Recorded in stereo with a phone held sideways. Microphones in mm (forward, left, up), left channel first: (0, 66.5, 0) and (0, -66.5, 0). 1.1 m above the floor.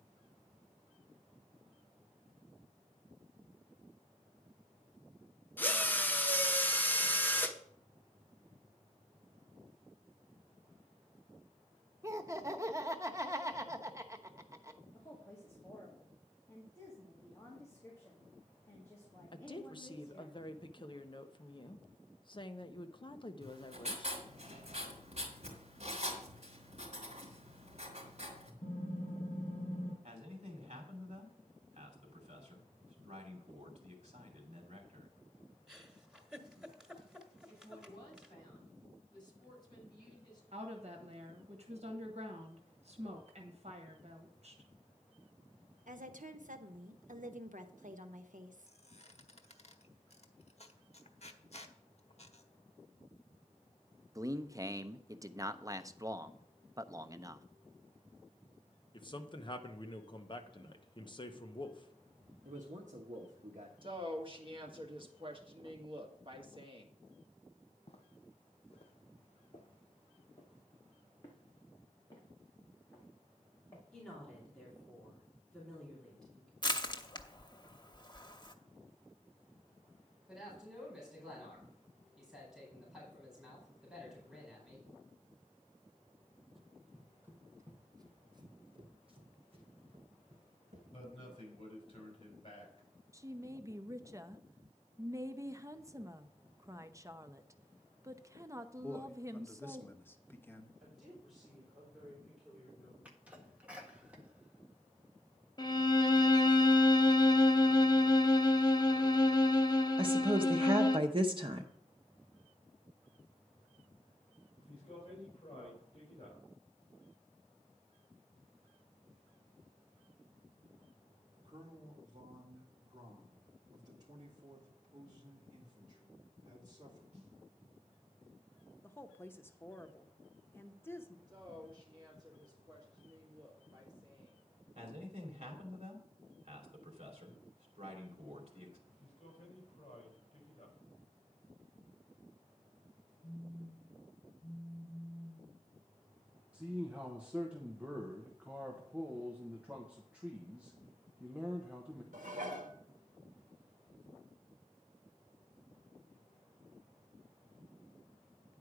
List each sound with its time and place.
5.6 s a drill: 15° left (ahead or behind), 0.8 m
12.0 s laughter: 25° right (ahead or behind), 0.9 m
14.9 s a woman speaking: 20° left (ahead or behind), 1.9 m
19.3 s a woman speaking: 40° left (ahead or behind), 0.7 m
23.4 s writing: 55° right (ahead or behind), 3 m
28.6 s typing on a keyboard: 55° left (ahead or behind), 5 m
30.0 s a man speaking: 55° right (ahead or behind), 3 m
35.7 s a giggle: 5° right (ahead or behind), 1.2 m
37.5 s a woman speaking: 35° left (ahead or behind), 5.5 m
40.5 s a woman speaking: 55° right (ahead or behind), 1.2 m
45.9 s a woman speaking: 80° right, 0.9 m
48.7 s a squeak: 55° left (ahead or behind), 0.9 m
54.1 s a man speaking: 25° right (ahead or behind), 0.5 m
58.9 s a man speaking: 35° left (ahead or behind), 0.9 m
62.5 s a man speaking: 70° right (ahead or behind), 1.1 m
63.8 s a woman speaking: 40° right (ahead or behind), 1.6 m
67.9 s footsteps: 50° left (ahead or behind), 1.7 m; by 73.8 s 25° left (ahead or behind), 5.5 m
73.9 s a woman speaking: 5° left (ahead or behind), 3 m
76.6 s crushing: 35° left (ahead or behind), 0.9 m
80.3 s a man speaking: centre (ahead or behind), 4.5 m
86.5 s running footsteps: centre (ahead or behind), 1.6 m; by 90.8 s 55° right (ahead or behind), 3 m
90.9 s a man speaking: 45° left (ahead or behind), 6 m
93.1 s a woman speaking: 25° right (ahead or behind), 0.6 m
98.8 s a man speaking: 15° left (ahead or behind), 0.9 m
100.8 s a woman speaking: centre (ahead or behind), 4 m
103.0 s a sneeze: 10° right (ahead or behind), 1.5 m
105.6 s a violin: 30° left (ahead or behind), 0.6 m
110.0 s a woman speaking: 40° right (ahead or behind), 0.6 m
114.6 s a man speaking: 40° left (ahead or behind), 4.5 m
121.4 s a man speaking: 35° right (ahead or behind), 2.5 m
127.1 s a snare drum: 55° right (ahead or behind), 2.5 m
128.8 s a woman speaking: 15° left (ahead or behind), 0.8 m
131.3 s a woman speaking: 30° right (ahead or behind), 2.5 m
134.8 s a man speaking: 50° right (ahead or behind), 2.5 m
138.9 s a man speaking: 45° left (ahead or behind), 6 m
143.2 s a phone buzzing: 35° right (ahead or behind), 3 m
146.5 s a man speaking: 10° right (ahead or behind), 1.1 m
152.1 s dishes clattering: 80° right, 1.2 m